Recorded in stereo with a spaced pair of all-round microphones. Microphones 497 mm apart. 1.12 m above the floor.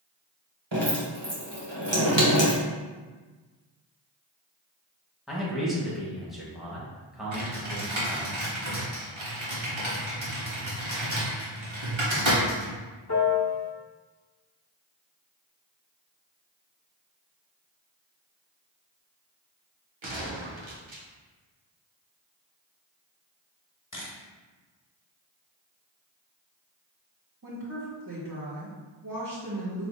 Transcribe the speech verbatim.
I have reason to be, answered Maud, calmly and smiling. When perfectly dry, wash them in lukewarm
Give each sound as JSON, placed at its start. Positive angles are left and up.
{"t": 0.7, "sound": "dripping", "side_deg": -60, "distance_m": 1.4}
{"t": 5.3, "sound": "a man speaking", "side_deg": 0, "distance_m": 1.4}
{"t": 7.3, "sound": "typing on a keyboard", "side_deg": -70, "distance_m": 1.3}
{"t": 13.1, "sound": "a piano", "side_deg": 35, "distance_m": 0.6}
{"t": 20.0, "sound": "a gunshot", "side_deg": -65, "distance_m": 0.8}
{"t": 23.9, "sound": "a camera shutter", "side_deg": 40, "distance_m": 1.1}
{"t": 27.4, "sound": "a woman speaking", "side_deg": -40, "distance_m": 1.6}